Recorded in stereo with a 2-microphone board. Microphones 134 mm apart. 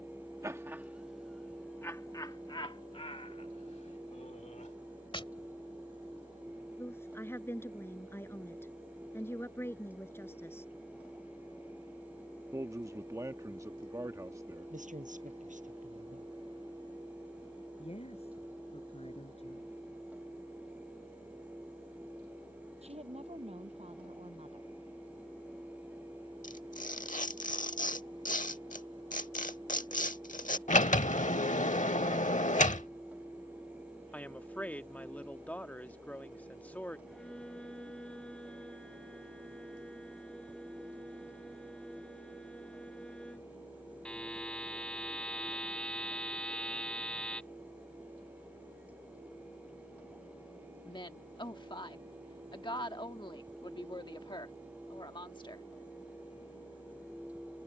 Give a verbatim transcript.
Oof, I have been to blame. I own it. And you upbraid me with justice. Soldiers with lanterns at the guardhouse there. Mister Inspector stepped over. Yes, replied Old Jane. She had never known father or mother. I am afraid my little daughter is growing sensorial. Men, oh fine. A god only would be worthy of her, or a monster.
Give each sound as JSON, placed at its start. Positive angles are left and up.
{"t": 0.4, "sound": "laughter", "side_deg": -25}
{"t": 5.1, "sound": "tapping", "side_deg": 40}
{"t": 6.8, "sound": "a woman speaking", "side_deg": 15}
{"t": 12.5, "sound": "a man speaking", "side_deg": -25}
{"t": 14.7, "sound": "a man speaking", "side_deg": -70}
{"t": 17.8, "sound": "a woman speaking", "side_deg": 50}
{"t": 22.8, "sound": "a woman speaking", "side_deg": -55}
{"t": 26.4, "sound": "tearing paper", "side_deg": 80}
{"t": 30.7, "sound": "a sliding door", "side_deg": 70}
{"t": 34.1, "sound": "a woman speaking", "side_deg": 10}
{"t": 37.1, "sound": "a violin", "side_deg": 5}
{"t": 44.0, "sound": "a buzzer", "side_deg": 5}
{"t": 50.9, "sound": "a woman speaking", "side_deg": 35}